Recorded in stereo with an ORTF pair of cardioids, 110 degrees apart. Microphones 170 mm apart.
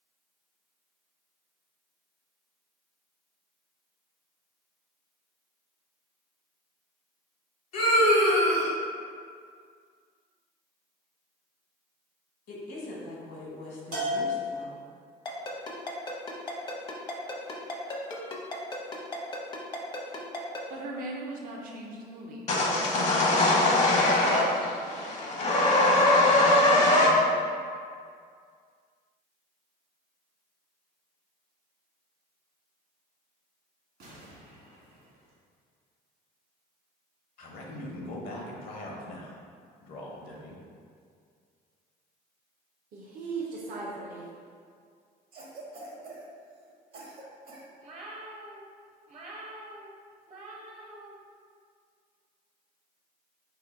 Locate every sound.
7.7 s a scream: 60° left, 1.0 m
12.5 s a woman speaking: 60° left, 1.1 m
13.9 s a bell: 65° right, 1.4 m
15.2 s a ringtone: 25° left, 0.7 m
20.7 s a woman speaking: 60° right, 0.7 m
22.5 s sawing: 40° left, 0.8 m
34.0 s an explosion: 60° right, 1.3 m
37.4 s a man speaking: 60° left, 0.9 m
42.9 s a woman speaking: 55° right, 0.7 m
45.3 s a cough: 60° right, 0.9 m
47.8 s a cat meowing: 45° right, 0.8 m